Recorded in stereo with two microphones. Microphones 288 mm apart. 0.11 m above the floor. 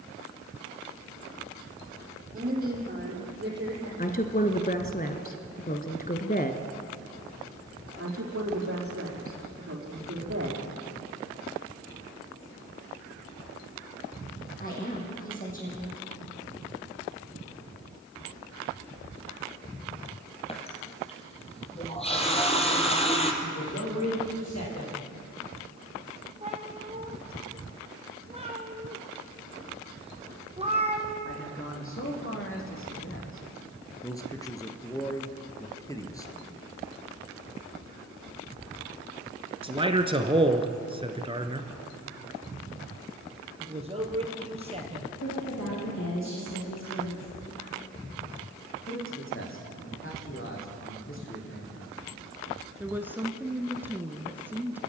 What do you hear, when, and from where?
2.3 s a woman speaking: 30° right (ahead or behind), 5.5 m; by 3.9 s 40° right (ahead or behind), 5 m
4.0 s a woman speaking: 30° left (ahead or behind), 1.4 m
8.0 s a woman speaking: 50° right (ahead or behind), 4.5 m
14.6 s a woman speaking: 30° left (ahead or behind), 6.5 m
20.5 s a running tap: 20° left (ahead or behind), 2.5 m
23.4 s a man speaking: 60° left (ahead or behind), 9 m
26.4 s a cat meowing: 20° right (ahead or behind), 2.5 m
31.3 s a man speaking: 45° left (ahead or behind), 4.5 m
34.0 s a man speaking: 10° left (ahead or behind), 1.9 m
39.6 s a man speaking: 20° right (ahead or behind), 1.5 m
43.6 s a man speaking: 20° right (ahead or behind), 3 m
45.2 s a woman speaking: 65° left (ahead or behind), 7.5 m
48.9 s a man speaking: 45° left (ahead or behind), 5.5 m
52.8 s a woman speaking: 5° right (ahead or behind), 1.4 m